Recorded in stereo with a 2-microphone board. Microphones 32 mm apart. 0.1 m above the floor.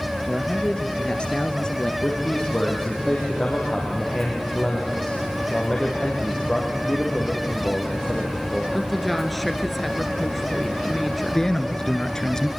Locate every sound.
0.3 s a man speaking: 30° left (ahead or behind), 2 m; by 1.9 s 20° left (ahead or behind), 1.2 m
2.0 s a man speaking: 25° left (ahead or behind), 4 m
8.7 s a woman speaking: 5° left (ahead or behind), 1.6 m
11.3 s a man speaking: 20° left (ahead or behind), 1.1 m